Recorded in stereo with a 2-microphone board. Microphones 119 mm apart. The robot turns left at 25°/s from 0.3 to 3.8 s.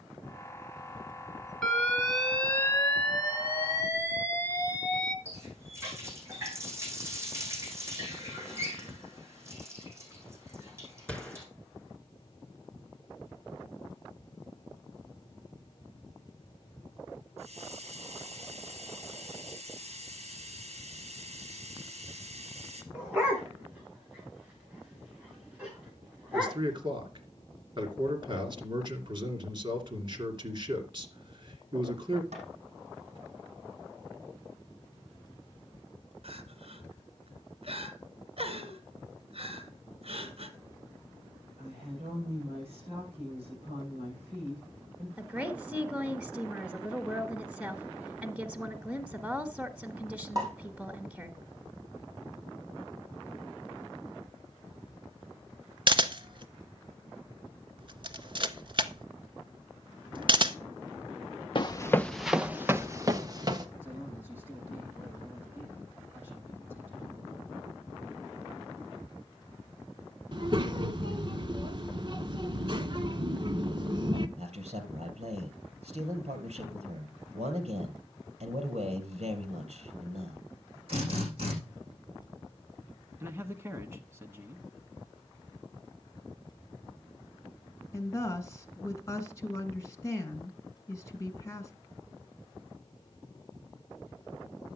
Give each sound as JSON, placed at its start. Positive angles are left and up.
{"t": 1.6, "sound": "an alarm", "side_deg": 5, "distance_m": 2.0}
{"t": 5.2, "sound": "a running tap", "side_deg": -20, "distance_m": 6.5}
{"t": 11.1, "sound": "a gunshot", "side_deg": 10, "distance_m": 2.5}
{"t": 17.4, "sound": "a hiss", "side_deg": -60, "distance_m": 3.5}
{"t": 22.9, "sound": "a dog barking", "side_deg": -10, "distance_m": 6.0}
{"t": 26.3, "sound": "a man speaking", "side_deg": -40, "distance_m": 2.5}
{"t": 32.3, "sound": "tapping", "side_deg": -65, "distance_m": 5.5}
{"t": 36.2, "sound": "crying", "side_deg": -55, "distance_m": 2.0}
{"t": 41.6, "sound": "a woman speaking", "side_deg": -55, "distance_m": 9.5}
{"t": 45.2, "sound": "a woman speaking", "side_deg": -10, "distance_m": 1.1}
{"t": 50.4, "sound": "a pop", "side_deg": -30, "distance_m": 4.5}
{"t": 55.9, "sound": "a camera shutter", "side_deg": -45, "distance_m": 0.7}
{"t": 61.5, "sound": "running footsteps", "side_deg": 45, "distance_m": 0.6}
{"t": 63.8, "sound": "a man speaking", "side_deg": -15, "distance_m": 8.0}
{"t": 70.3, "sound": "a child speaking", "side_deg": -45, "distance_m": 0.8}
{"t": 74.4, "sound": "a man speaking", "side_deg": -60, "distance_m": 3.0}
{"t": 80.9, "sound": "a drill", "side_deg": -50, "distance_m": 10.0}
{"t": 83.2, "sound": "a man speaking", "side_deg": -20, "distance_m": 1.1}
{"t": 87.9, "sound": "a woman speaking", "side_deg": 25, "distance_m": 2.0}